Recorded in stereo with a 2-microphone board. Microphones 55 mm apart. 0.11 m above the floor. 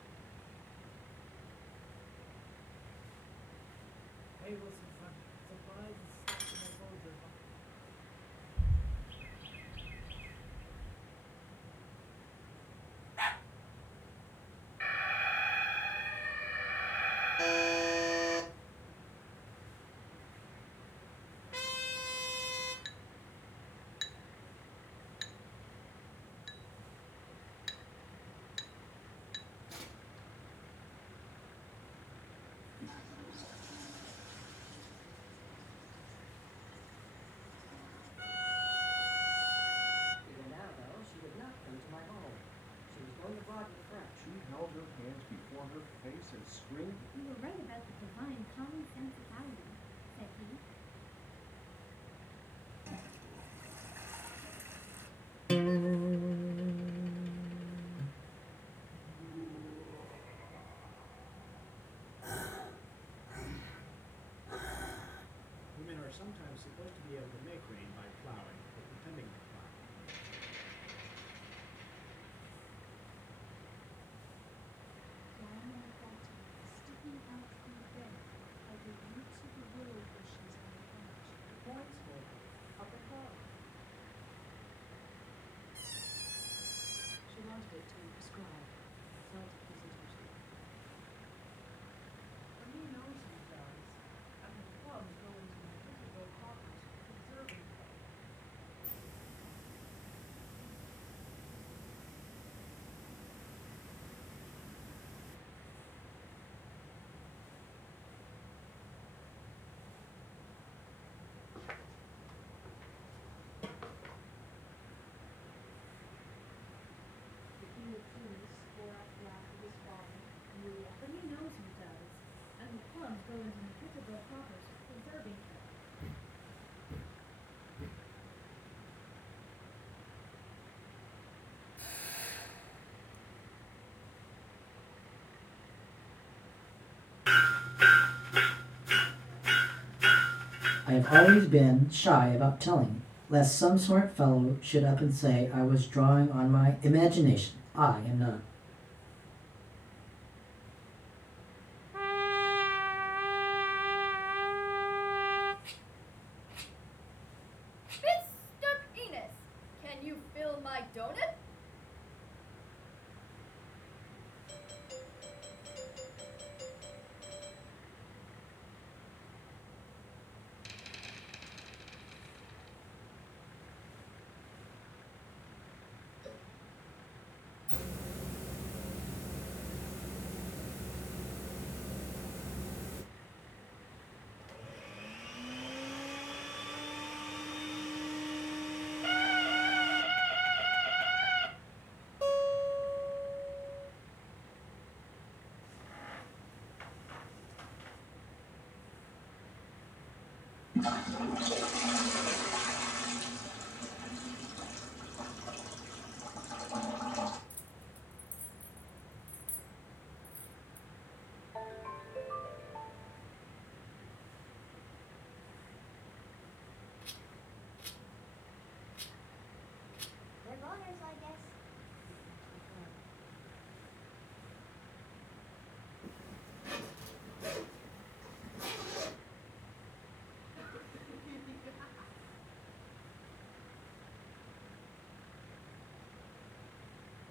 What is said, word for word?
Hey, what's the fun? Surprise is stuck in my folder. She held her hands before her face and screamed, "You were right about the divine common sensicality," said he. Women are sometimes supposed to be able to make rain by plowing or pretending to plow. She wanted it to prescribe self-presentation. When he knows he does, and the clubs go into invisible pockets observing them. But he knows he does, and the clubs go into invisible coffers observing him. I have always been shy about telling, lest some smart fellow should up and say I was drawing on my imagination. I am not. Donut?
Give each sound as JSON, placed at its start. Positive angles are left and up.
{"t": 4.3, "sound": "a man speaking", "side_deg": -35, "distance_m": 3.0}
{"t": 6.3, "sound": "cutlery clinking", "side_deg": 15, "distance_m": 0.7}
{"t": 8.6, "sound": "a bird", "side_deg": -35, "distance_m": 0.7}
{"t": 13.2, "sound": "a dog barking", "side_deg": 45, "distance_m": 1.9}
{"t": 14.8, "sound": "an alarm", "side_deg": 35, "distance_m": 3.0}
{"t": 17.4, "sound": "a buzzer", "side_deg": 0, "distance_m": 3.5}
{"t": 21.5, "sound": "a trumpet", "side_deg": 50, "distance_m": 2.5}
{"t": 22.9, "sound": "a clink", "side_deg": -5, "distance_m": 0.7}
{"t": 29.7, "sound": "tearing paper", "side_deg": -15, "distance_m": 4.5}
{"t": 32.8, "sound": "a toilet flushing", "side_deg": -40, "distance_m": 6.0}
{"t": 38.2, "sound": "a violin", "side_deg": -50, "distance_m": 0.7}
{"t": 40.2, "sound": "a man speaking", "side_deg": 60, "distance_m": 3.5}
{"t": 44.2, "sound": "a man speaking", "side_deg": 45, "distance_m": 2.0}
{"t": 47.1, "sound": "a woman speaking", "side_deg": 30, "distance_m": 1.6}
{"t": 52.9, "sound": "a toilet flushing", "side_deg": -45, "distance_m": 1.1}
{"t": 55.5, "sound": "a guitar", "side_deg": 20, "distance_m": 0.9}
{"t": 58.9, "sound": "laughter", "side_deg": -25, "distance_m": 3.5}
{"t": 62.2, "sound": "a gasp", "side_deg": 55, "distance_m": 1.5}
{"t": 65.8, "sound": "a man speaking", "side_deg": 25, "distance_m": 1.6}
{"t": 70.1, "sound": "a rattle", "side_deg": -30, "distance_m": 7.0}
{"t": 75.3, "sound": "a woman speaking", "side_deg": -5, "distance_m": 4.0}
{"t": 81.5, "sound": "a woman speaking", "side_deg": -25, "distance_m": 6.0}
{"t": 85.8, "sound": "a squeak", "side_deg": -50, "distance_m": 0.5}
{"t": 87.3, "sound": "a woman speaking", "side_deg": 15, "distance_m": 1.5}
{"t": 92.6, "sound": "a woman speaking", "side_deg": -15, "distance_m": 5.5}
{"t": 97.5, "sound": "a finger snap", "side_deg": 30, "distance_m": 2.5}
{"t": 98.8, "sound": "a hiss", "side_deg": 0, "distance_m": 3.0}
{"t": 111.5, "sound": "footsteps", "side_deg": 0, "distance_m": 2.5}
{"t": 113.6, "sound": "a snare drum", "side_deg": 25, "distance_m": 2.5}
{"t": 117.6, "sound": "a woman speaking", "side_deg": -40, "distance_m": 5.0}
{"t": 121.0, "sound": "a woman speaking", "side_deg": 35, "distance_m": 2.0}
{"t": 126.0, "sound": "a thud", "side_deg": -20, "distance_m": 3.5}
{"t": 131.8, "sound": "a hiss", "side_deg": 30, "distance_m": 0.7}
{"t": 137.3, "sound": "hammering", "side_deg": 0, "distance_m": 0.6}
{"t": 140.9, "sound": "a man speaking", "side_deg": -45, "distance_m": 7.0}
{"t": 151.9, "sound": "a trumpet", "side_deg": -35, "distance_m": 0.6}
{"t": 155.6, "sound": "a rattle", "side_deg": -25, "distance_m": 8.0}
{"t": 158.0, "sound": "a shout", "side_deg": 30, "distance_m": 2.0}
{"t": 164.5, "sound": "a doorbell", "side_deg": -15, "distance_m": 4.5}
{"t": 170.7, "sound": "a rattle", "side_deg": 5, "distance_m": 1.0}
{"t": 176.2, "sound": "a cowbell", "side_deg": -10, "distance_m": 1.1}
{"t": 177.7, "sound": "a hiss", "side_deg": -40, "distance_m": 4.5}
{"t": 184.4, "sound": "a blender", "side_deg": -5, "distance_m": 2.0}
{"t": 189.0, "sound": "a scream", "side_deg": 25, "distance_m": 3.0}
{"t": 192.2, "sound": "a guitar", "side_deg": -30, "distance_m": 7.5}
{"t": 195.6, "sound": "a crack", "side_deg": 35, "distance_m": 2.5}
{"t": 200.8, "sound": "a toilet flushing", "side_deg": 55, "distance_m": 2.0}
{"t": 207.5, "sound": "keys jangling", "side_deg": 30, "distance_m": 1.1}
{"t": 211.6, "sound": "a ringtone", "side_deg": 20, "distance_m": 1.1}
{"t": 217.0, "sound": "a rattle", "side_deg": 30, "distance_m": 1.4}
{"t": 220.4, "sound": "a woman speaking", "side_deg": -25, "distance_m": 7.0}
{"t": 226.0, "sound": "a zipper", "side_deg": -35, "distance_m": 4.5}
{"t": 230.6, "sound": "laughter", "side_deg": -25, "distance_m": 8.0}